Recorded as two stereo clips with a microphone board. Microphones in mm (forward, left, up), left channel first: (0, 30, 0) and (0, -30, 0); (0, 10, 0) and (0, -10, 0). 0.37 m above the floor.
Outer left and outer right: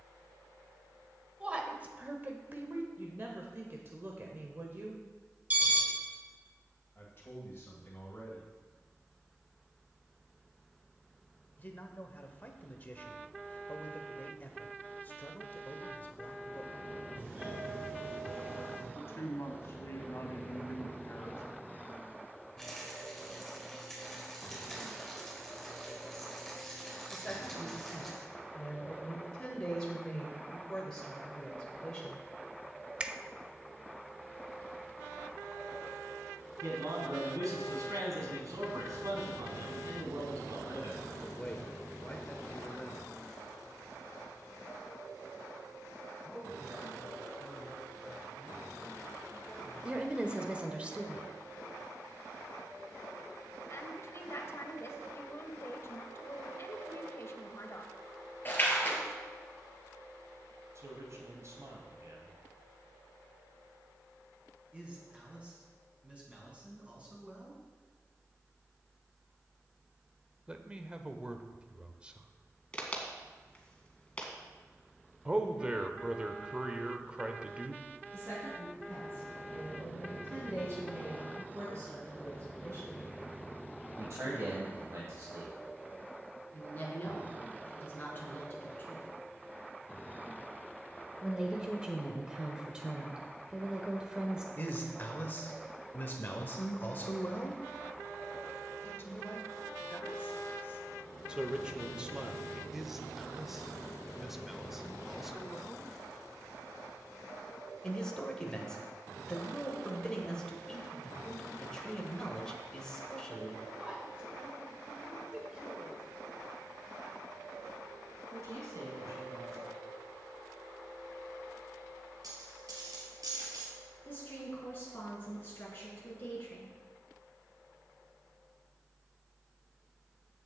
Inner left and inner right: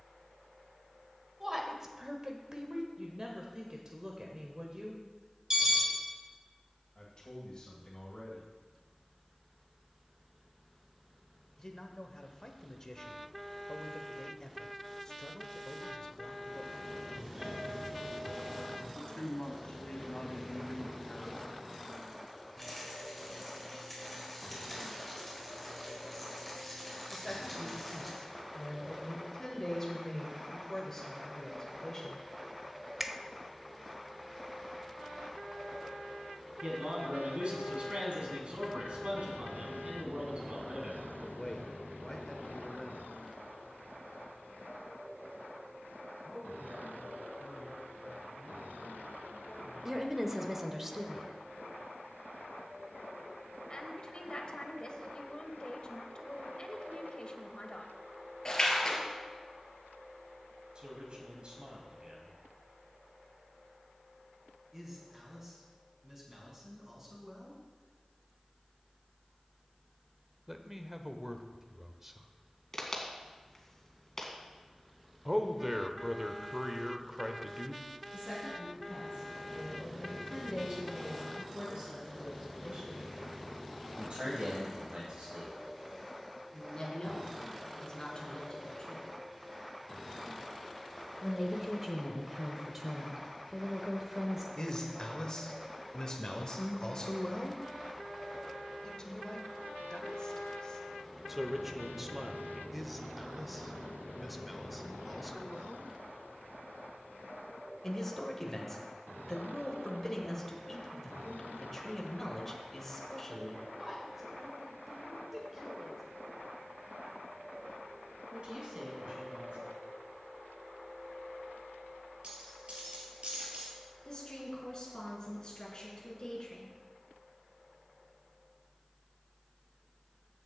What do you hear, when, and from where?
1.4 s a woman speaking: 20° right (ahead or behind), 1.6 m; by 2.9 s 40° right (ahead or behind), 1.4 m
3.0 s a woman speaking: 40° right (ahead or behind), 1.2 m
5.5 s an alarm: 30° right (ahead or behind), 3 m
7.0 s a man speaking: 30° left (ahead or behind), 2 m
11.6 s a man speaking: 30° left (ahead or behind), 1.0 m
17.2 s a doorbell: 35° right (ahead or behind), 3.5 m
18.9 s a man speaking: 45° left (ahead or behind), 2.0 m
22.6 s a rattle: centre (ahead or behind), 4 m
27.1 s a woman speaking: 15° left (ahead or behind), 1.8 m
33.0 s a finger snap: 20° right (ahead or behind), 0.6 m
36.6 s a man speaking: 65° right (ahead or behind), 3 m
41.2 s a man speaking: 20° left (ahead or behind), 1.0 m
46.2 s a man speaking: centre (ahead or behind), 4.5 m
49.9 s a woman speaking: 20° right (ahead or behind), 0.9 m
53.7 s a woman speaking: 50° left (ahead or behind), 1.2 m
58.5 s a splash: 30° left (ahead or behind), 2.5 m
60.8 s a man speaking: 55° right (ahead or behind), 2.5 m
64.7 s a man speaking: 20° right (ahead or behind), 4 m
70.5 s a man speaking: 20° right (ahead or behind), 0.9 m
72.7 s a crack: 20° left (ahead or behind), 1.9 m
75.2 s a man speaking: 20° right (ahead or behind), 0.9 m
78.1 s a woman speaking: 50° right (ahead or behind), 3.5 m
84.0 s a man speaking: 55° right (ahead or behind), 2.5 m
86.5 s a woman speaking: 30° left (ahead or behind), 4 m
91.2 s a woman speaking: 15° right (ahead or behind), 0.9 m
94.6 s a man speaking: 35° left (ahead or behind), 1.1 m
98.8 s a woman speaking: 40° left (ahead or behind), 1.4 m
101.3 s a man speaking: 15° right (ahead or behind), 0.8 m
102.7 s a man speaking: 5° right (ahead or behind), 0.8 m
107.8 s a man speaking: 10° left (ahead or behind), 1.7 m
113.8 s a woman speaking: 20° right (ahead or behind), 1.6 m
118.3 s a woman speaking: 60° right (ahead or behind), 4 m
122.2 s a dropped coin: 80° right, 3 m
124.0 s a woman speaking: 35° left (ahead or behind), 4 m